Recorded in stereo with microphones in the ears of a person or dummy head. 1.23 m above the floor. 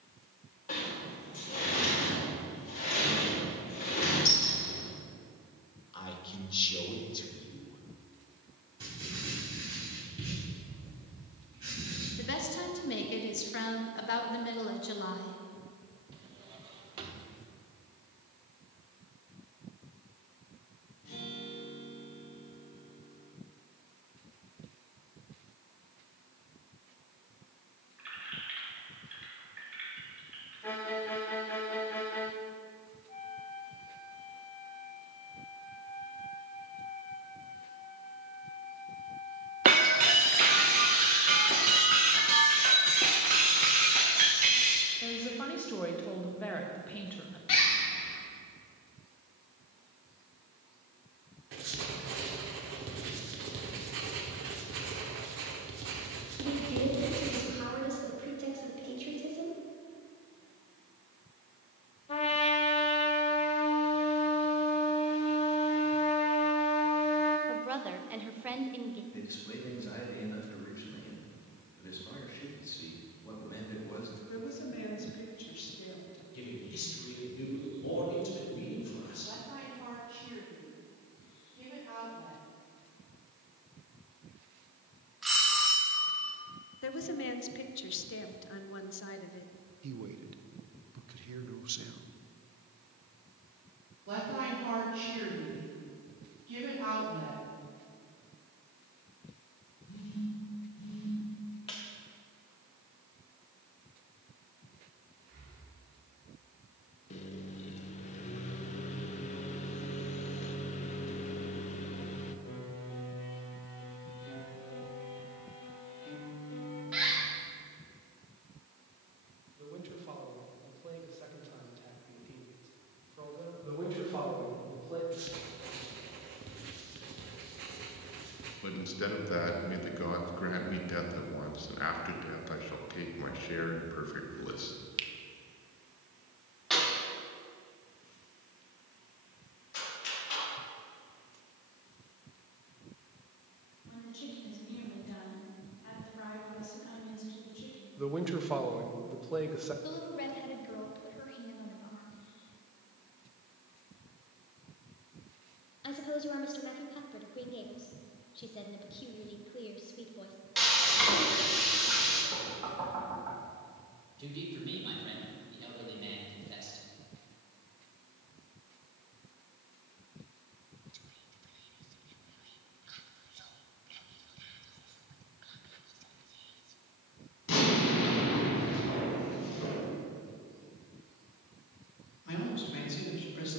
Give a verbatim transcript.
I can show it to you. The best time to make it is from about the middle of July. There's a funny story told of Barrett, the painter. He feared that he was powerless for the pretext of patriotism? Her brother and her friend Inge. They displayed anxiety enough to reach land. But as far as she could see, what land it was... There was a man's picture still. Giving history a new, more intimate meaning for us. Let thine heart cheer thee. Give it outlet. There was a man's picture stamped on one side of it. He waited, but could hear no sound. Let thine heart cheer thee. Give it outlet. But instead of that, may the gods grant me death at once, and after death I shall take my share in perfect bliss. When the chicken is nearly done, add the fried rice and onions to the chicken. The winter following, the plague of sec- The little red-headed girl put her hand on her arm. I suppose you are Mister Matthew Cuthbert of Green Gables, she said in a peculiarly clear, sweet voice. Too deep for me, my friend, the elderly man confessed. I almost fancy that President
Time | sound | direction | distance
0.7 | a sliding door | 45° left (ahead or behind) | 1.4 m
5.9 | a man speaking | 25° left (ahead or behind) | 1.2 m
8.8 | writing | 20° right (ahead or behind) | 3.5 m
12.2 | a woman speaking | 50° left (ahead or behind) | 0.9 m
16.1 | a drawer | 25° right (ahead or behind) | 0.9 m
21.1 | a guitar | 55° left (ahead or behind) | 3 m
28.0 | keys jangling | 10° right (ahead or behind) | 3.5 m
30.6 | a violin | 15° left (ahead or behind) | 0.6 m
33.1 | a flute | 40° left (ahead or behind) | 0.7 m
39.6 | breaking glass | 35° right (ahead or behind) | 0.5 m
45.0 | a woman speaking | 10° left (ahead or behind) | 1.1 m
47.5 | a bird | 30° left (ahead or behind) | 0.9 m
51.5 | writing | 55° right (ahead or behind) | 1.2 m
56.4 | a woman speaking | 85° right | 3 m
62.1 | a trumpet | 35° left (ahead or behind) | 0.6 m
67.5 | a woman speaking | 10° right (ahead or behind) | 0.6 m
69.1 | a man speaking | 20° left (ahead or behind) | 2 m
74.3 | a woman speaking | 75° left (ahead or behind) | 1.6 m
76.3 | a man speaking | 80° left | 3.5 m
79.2 | a woman speaking | 25° right (ahead or behind) | 3.5 m
85.2 | a bell | centre (ahead or behind) | 1.0 m
86.8 | a woman speaking | 65° left (ahead or behind) | 0.7 m
89.8 | a man speaking | 90° right | 0.6 m
94.1 | a woman speaking | 85° right | 3 m
99.9 | a phone buzzing | 55° left (ahead or behind) | 1.7 m
101.7 | a squeak | 20° left (ahead or behind) | 0.6 m
105.3 | breathing | 75° right (ahead or behind) | 4 m
107.1 | a microwave | 40° left (ahead or behind) | 0.5 m
112.5 | a piano | 55° left (ahead or behind) | 2 m
116.9 | a bird | 5° right (ahead or behind) | 1.3 m
119.6 | a man speaking | 35° right (ahead or behind) | 1.5 m
123.6 | a man speaking | 25° right (ahead or behind) | 3.5 m
125.1 | writing | 45° right (ahead or behind) | 0.9 m
128.6 | a man speaking | 65° left (ahead or behind) | 1.0 m
135.0 | a finger snap | 30° right (ahead or behind) | 0.7 m
136.7 | a clap | centre (ahead or behind) | 2.5 m
139.7 | a clap | 60° left (ahead or behind) | 2.5 m
143.9 | a woman speaking | 70° left (ahead or behind) | 2.5 m
148.0 | a man speaking | centre (ahead or behind) | 0.7 m
149.8 | a woman speaking | 50° left (ahead or behind) | 0.9 m
155.8 | a woman speaking | 25° left (ahead or behind) | 0.6 m
160.6 | frying | centre (ahead or behind) | 1.6 m
162.3 | knocking | 25° right (ahead or behind) | 1.7 m
164.2 | a man speaking | 25° right (ahead or behind) | 3.5 m
170.9 | whispering | 65° right (ahead or behind) | 0.8 m
177.5 | an explosion | 65° left (ahead or behind) | 2.5 m
182.2 | a man speaking | 65° left (ahead or behind) | 2.5 m